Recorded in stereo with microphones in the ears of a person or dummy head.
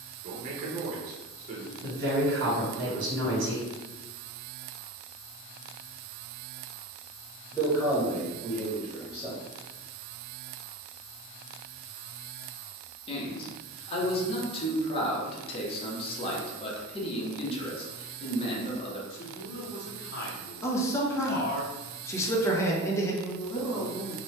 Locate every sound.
0.2 s a man speaking: 40° right (ahead or behind), 0.8 m
1.8 s a woman speaking: 75° right (ahead or behind), 1.5 m
7.5 s a man speaking: 10° right (ahead or behind), 0.8 m
13.1 s a man speaking: 35° left (ahead or behind), 0.8 m
19.1 s a man speaking: 65° left (ahead or behind), 0.8 m
20.6 s a man speaking: 15° left (ahead or behind), 0.6 m
23.2 s a woman speaking: 30° left (ahead or behind), 1.2 m